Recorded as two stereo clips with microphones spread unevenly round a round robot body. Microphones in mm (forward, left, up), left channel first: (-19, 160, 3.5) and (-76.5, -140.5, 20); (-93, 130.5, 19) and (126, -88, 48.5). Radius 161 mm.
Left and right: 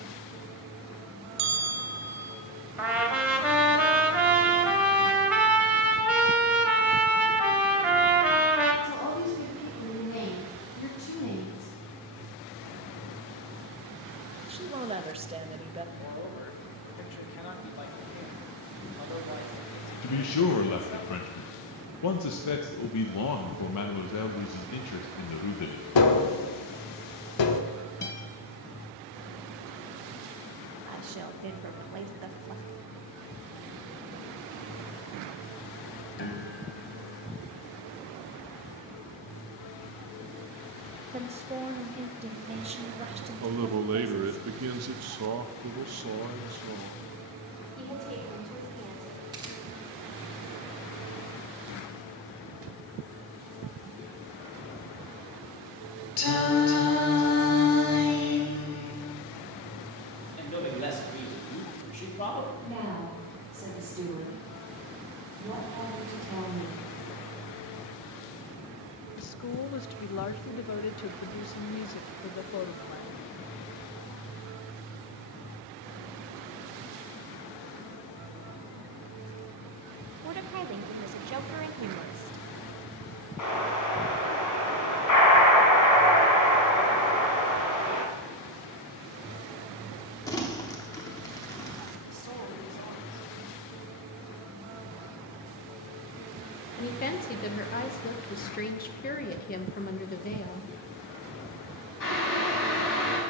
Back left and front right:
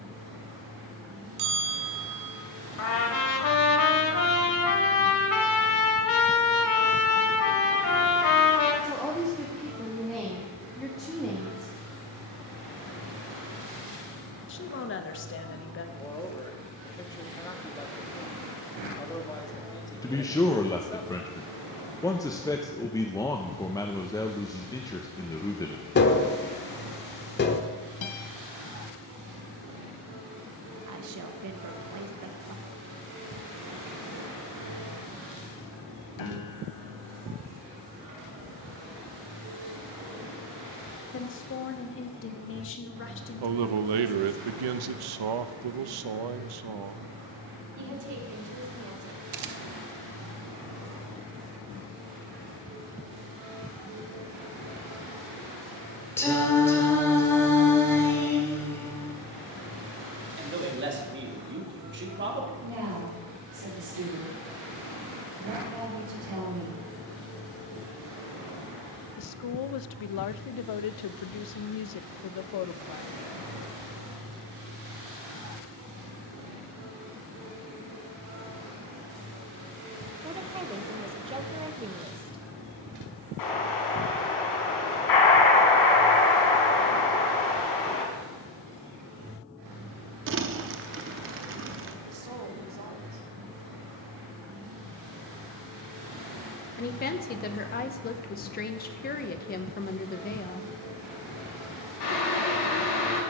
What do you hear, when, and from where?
1.4 s a bell: 70° right, 3 m
2.8 s a trumpet: 175° left, 1.6 m
8.8 s a woman speaking: 45° left, 1.7 m
14.5 s a woman speaking: 175° right, 0.9 m
15.9 s a man speaking: 55° left, 1.4 m
20.0 s a man speaking: 60° left, 0.7 m
25.9 s tapping: 75° left, 0.9 m
28.0 s a guitar: 135° left, 1.5 m
30.9 s a woman speaking: 80° right, 1.0 m
36.2 s a piano: 130° left, 1.1 m
41.1 s a woman speaking: 175° right, 1.3 m
43.4 s a man speaking: 55° right, 0.7 m
47.8 s a woman speaking: 10° right, 2.5 m
49.3 s a camera shutter: 25° right, 0.8 m
56.2 s singing: 50° left, 1.7 m
60.4 s a man speaking: 10° left, 2 m
62.6 s a woman speaking: 30° right, 3.5 m
69.2 s a woman speaking: 120° left, 0.5 m
80.2 s a woman speaking: 120° right, 0.7 m
83.4 s an explosion: 110° left, 3 m
90.3 s crumpling: straight ahead, 0.7 m
92.0 s a woman speaking: 65° right, 1.5 m
96.8 s a woman speaking: 110° left, 0.8 m
102.0 s boiling: 130° left, 5.5 m